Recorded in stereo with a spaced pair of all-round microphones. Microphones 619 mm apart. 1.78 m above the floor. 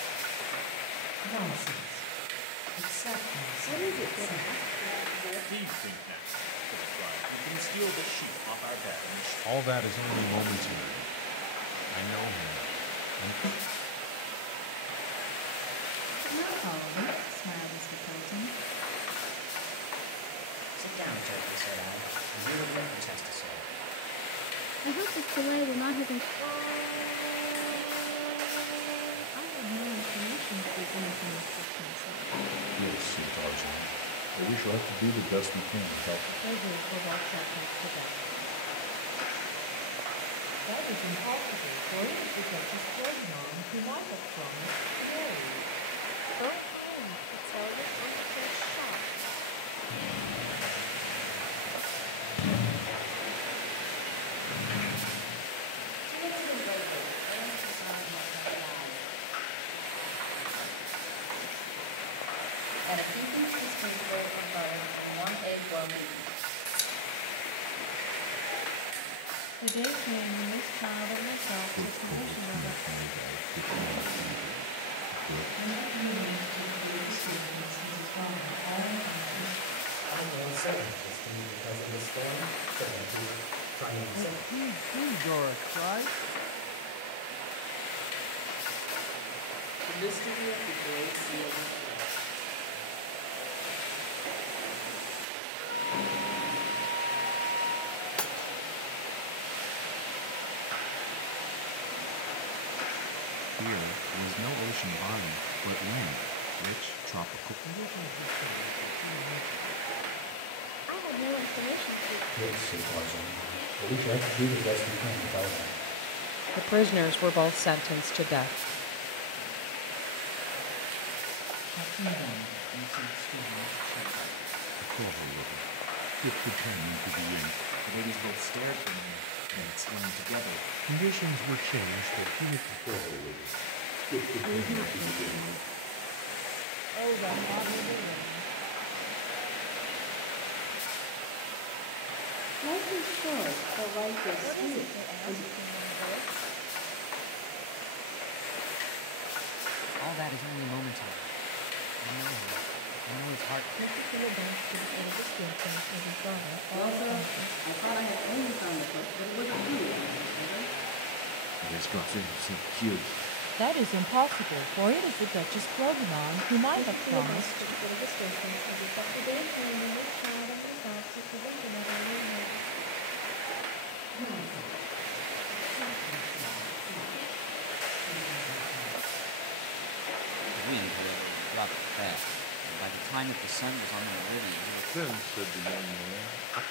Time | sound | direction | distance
1.2 | a woman speaking | 15° left (ahead or behind) | 7.5 m
3.7 | a woman speaking | 10° left (ahead or behind) | 3.5 m
5.5 | a man speaking | 75° right (ahead or behind) | 2.5 m
9.4 | a man speaking | 55° left (ahead or behind) | 1.0 m
13.4 | a snare drum | 75° left (ahead or behind) | 2.5 m
16.2 | a woman speaking | 45° left (ahead or behind) | 3.5 m
20.8 | a man speaking | 60° right (ahead or behind) | 3 m
24.8 | a woman speaking | 20° left (ahead or behind) | 0.6 m
26.4 | a trumpet | 80° right | 0.8 m
29.4 | a woman speaking | 20° right (ahead or behind) | 1.8 m
32.8 | a man speaking | 65° left (ahead or behind) | 2 m
36.3 | a woman speaking | 80° left | 2.5 m
40.7 | a woman speaking | 70° right (ahead or behind) | 3 m
46.4 | a woman speaking | 70° left (ahead or behind) | 1.1 m
49.9 | a sliding door | 70° left (ahead or behind) | 0.6 m
56.1 | a woman speaking | 30° left (ahead or behind) | 7.5 m
62.9 | a woman speaking | 65° right (ahead or behind) | 4 m
66.7 | a pop | 50° left (ahead or behind) | 5.5 m
69.6 | a woman speaking | 50° left (ahead or behind) | 3 m
71.7 | a man speaking | 40° right (ahead or behind) | 1.5 m
75.6 | a woman speaking | 35° right (ahead or behind) | 8.5 m
80.1 | a man speaking | 70° right (ahead or behind) | 4.5 m
84.1 | a man speaking | 45° left (ahead or behind) | 0.6 m
89.9 | a woman speaking | 15° left (ahead or behind) | 5 m
95.6 | a flute | 60° left (ahead or behind) | 5.5 m
98.2 | breaking glass | centre (ahead or behind) | 1.0 m
103.6 | a man speaking | 30° right (ahead or behind) | 1.0 m
107.6 | a man speaking | 55° left (ahead or behind) | 1.8 m
110.9 | a woman speaking | 70° left (ahead or behind) | 1.1 m
112.4 | a man speaking | 10° left (ahead or behind) | 9 m
116.6 | a woman speaking | 75° left (ahead or behind) | 0.8 m
121.8 | a man speaking | 45° left (ahead or behind) | 3 m
124.8 | a man speaking | 40° right (ahead or behind) | 0.8 m
127.9 | a man speaking | 30° right (ahead or behind) | 2 m
130.9 | a man speaking | 60° right (ahead or behind) | 0.8 m
132.7 | a man speaking | centre (ahead or behind) | 5 m
134.4 | a woman speaking | 25° right (ahead or behind) | 0.6 m
136.9 | a woman speaking | 50° right (ahead or behind) | 1.2 m
142.6 | a woman speaking | 5° left (ahead or behind) | 4.5 m
144.4 | a woman speaking | 50° right (ahead or behind) | 0.9 m
150.0 | a man speaking | 40° left (ahead or behind) | 0.6 m
153.8 | a woman speaking | 60° right (ahead or behind) | 1.1 m
156.7 | a man speaking | 25° left (ahead or behind) | 3 m
161.6 | a man speaking | 20° left (ahead or behind) | 2 m
163.6 | a woman speaking | 55° right (ahead or behind) | 0.6 m
166.8 | a woman speaking | 70° right (ahead or behind) | 1.5 m
169.1 | a woman speaking | 65° left (ahead or behind) | 2.0 m
174.1 | a woman speaking | 15° right (ahead or behind) | 8.5 m
180.6 | a man speaking | 40° right (ahead or behind) | 1.0 m
184.9 | a man speaking | centre (ahead or behind) | 1.7 m